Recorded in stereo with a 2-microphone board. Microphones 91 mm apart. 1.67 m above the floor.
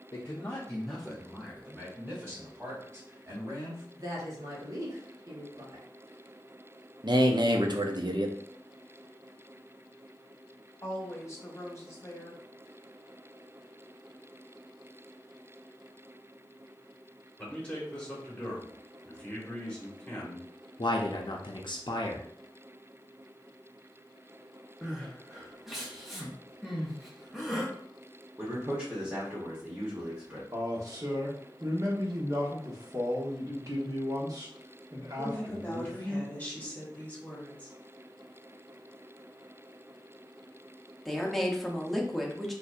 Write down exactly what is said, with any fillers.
They could not enough admire the magnificent apartments, and ran... That is my belief, he replied. Nay, nay, retorted the idiot. Always the rose is there. Let me take this up to Durham. If he agrees, you can. Why did I not then expire? When reproached for this afterwards, they usually express... Ah, sir, remember ye not at the fall you did give me once? And after... Woman bowed her head as she said these words. They are made from a liquid which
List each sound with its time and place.
0.1 s a man speaking: 40° left (ahead or behind), 0.6 m; by 3.8 s 45° right (ahead or behind), 1.8 m
3.9 s a woman speaking: 40° right (ahead or behind), 1.4 m
7.0 s a man speaking: 55° right (ahead or behind), 0.6 m
10.8 s a woman speaking: 35° left (ahead or behind), 1.1 m
17.4 s a man speaking: 15° left (ahead or behind), 1.6 m
20.8 s a man speaking: 65° left (ahead or behind), 0.5 m
24.8 s crying: centre (ahead or behind), 0.9 m
28.4 s a man speaking: 25° right (ahead or behind), 1.1 m
30.5 s a man speaking: 45° right (ahead or behind), 1.1 m
35.2 s a woman speaking: 20° left (ahead or behind), 1.5 m
41.0 s a woman speaking: centre (ahead or behind), 0.8 m